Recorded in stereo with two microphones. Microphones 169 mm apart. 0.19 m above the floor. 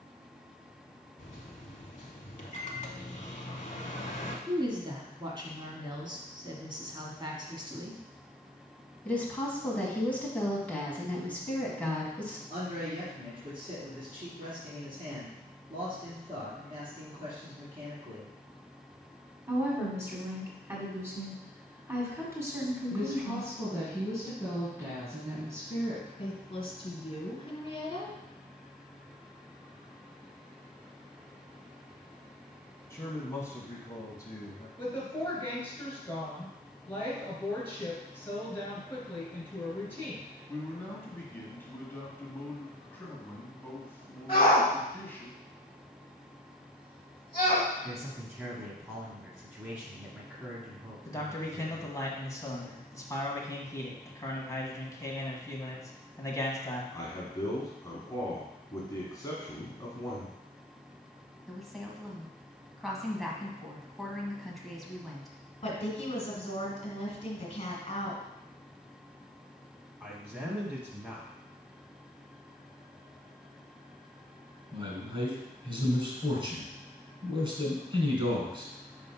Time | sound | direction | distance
1.2 | a microwave | 45° left (ahead or behind) | 1.1 m
4.5 | a woman speaking | 25° right (ahead or behind) | 1.3 m
9.1 | a woman speaking | 10° left (ahead or behind) | 1.4 m
12.5 | a man speaking | 30° right (ahead or behind) | 3 m
19.5 | a woman speaking | 15° right (ahead or behind) | 1.7 m
22.9 | a woman speaking | 15° right (ahead or behind) | 2.0 m
26.2 | a woman speaking | 30° left (ahead or behind) | 1.8 m
32.9 | a man speaking | 20° left (ahead or behind) | 1.1 m
34.8 | a woman speaking | 15° left (ahead or behind) | 2.5 m
40.5 | a man speaking | 10° left (ahead or behind) | 1.4 m
44.3 | a shout | 30° left (ahead or behind) | 1.1 m
47.8 | a man speaking | 15° right (ahead or behind) | 1.2 m
51.0 | a man speaking | 20° left (ahead or behind) | 1.2 m
56.9 | a man speaking | 20° left (ahead or behind) | 1.4 m
61.5 | a woman speaking | centre (ahead or behind) | 1.3 m
65.6 | a woman speaking | 40° left (ahead or behind) | 1.9 m
70.0 | a man speaking | 10° right (ahead or behind) | 1.0 m
74.7 | a man speaking | 30° right (ahead or behind) | 1.8 m